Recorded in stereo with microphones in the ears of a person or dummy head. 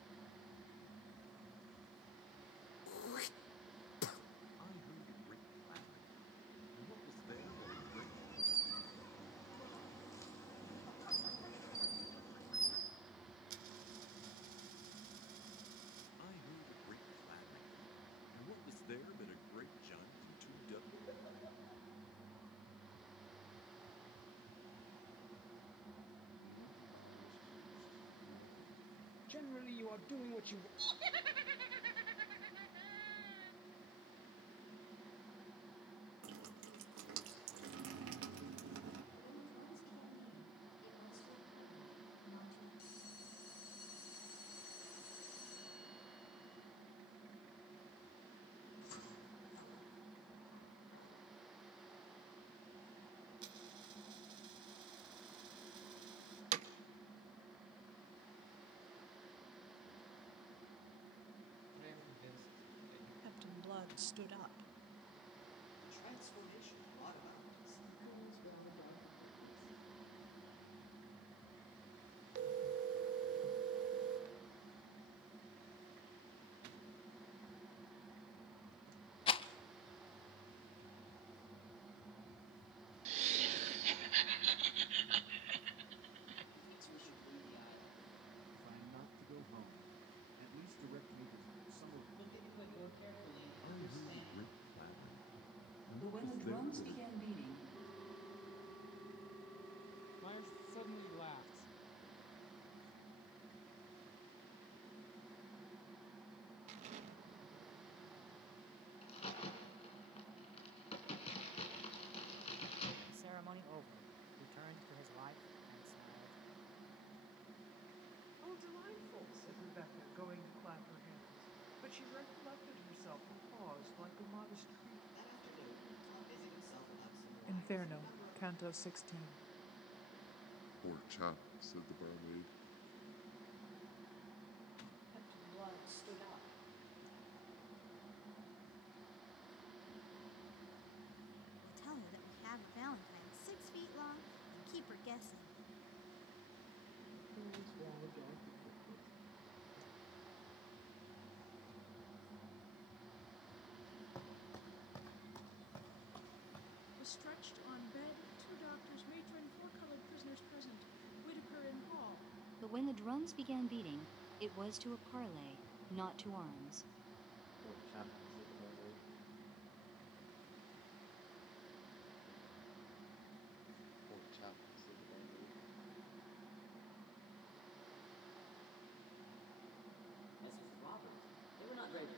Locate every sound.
2.9 s throat clearing: 70° left (ahead or behind), 0.6 m
4.6 s a man speaking: 20° left (ahead or behind), 1.2 m
7.3 s a squeak: 15° left (ahead or behind), 2 m
13.5 s a dropped coin: 50° right (ahead or behind), 2.5 m
16.2 s a man speaking: 45° left (ahead or behind), 0.5 m
20.9 s a giggle: 25° left (ahead or behind), 7 m
26.4 s a man speaking: 85° left, 3.5 m
29.3 s a man speaking: 10° left (ahead or behind), 1.1 m
30.8 s laughter: 25° right (ahead or behind), 0.7 m
36.2 s dripping: 80° right, 3 m
39.1 s a woman speaking: 60° left (ahead or behind), 9 m
42.8 s a bell: 55° left (ahead or behind), 7.5 m
48.8 s a cupboard door: 85° left, 8 m
53.4 s a dropped coin: 25° right (ahead or behind), 3 m
56.5 s hammering: 40° right (ahead or behind), 0.9 m
61.8 s a man speaking: 50° right (ahead or behind), 6.5 m
63.2 s a woman speaking: 65° right (ahead or behind), 0.8 m
65.8 s a man speaking: 40° left (ahead or behind), 4.5 m
67.9 s a woman speaking: 75° left (ahead or behind), 2.5 m
72.3 s a phone ringing: 40° right (ahead or behind), 1.0 m
79.3 s a rattle: 30° left (ahead or behind), 0.6 m
83.0 s laughter: 40° right (ahead or behind), 0.8 m
86.5 s a man speaking: 50° left (ahead or behind), 3.5 m
88.5 s a man speaking: 45° right (ahead or behind), 0.8 m
92.2 s a man speaking: 30° left (ahead or behind), 4.5 m
93.6 s a man speaking: 45° left (ahead or behind), 0.6 m
96.0 s a woman speaking: 10° left (ahead or behind), 5.5 m
97.8 s a ringtone: 5° left (ahead or behind), 2.5 m
100.2 s a man speaking: 30° left (ahead or behind), 0.8 m
106.7 s an explosion: 40° right (ahead or behind), 1.6 m
109.0 s a crack: 35° left (ahead or behind), 3.5 m
113.1 s a man speaking: 25° right (ahead or behind), 0.7 m
118.4 s a woman speaking: 10° right (ahead or behind), 2.5 m
125.1 s a man speaking: 45° left (ahead or behind), 6.5 m
127.5 s a woman speaking: 10° left (ahead or behind), 0.5 m
130.8 s a man speaking: 70° left (ahead or behind), 0.8 m
135.1 s a woman speaking: 10° right (ahead or behind), 4.5 m
141.6 s a woman speaking: 70° left (ahead or behind), 0.5 m
147.2 s a woman speaking: 30° right (ahead or behind), 2.5 m
154.2 s footsteps: 20° left (ahead or behind), 3.5 m; by 156.7 s 15° left (ahead or behind), 5.5 m
157.0 s a woman speaking: 70° left (ahead or behind), 0.9 m
162.6 s a woman speaking: centre (ahead or behind), 0.6 m
167.6 s a man speaking: 5° left (ahead or behind), 2.5 m
174.1 s a man speaking: 30° left (ahead or behind), 1.1 m
180.4 s a man speaking: 30° left (ahead or behind), 3.5 m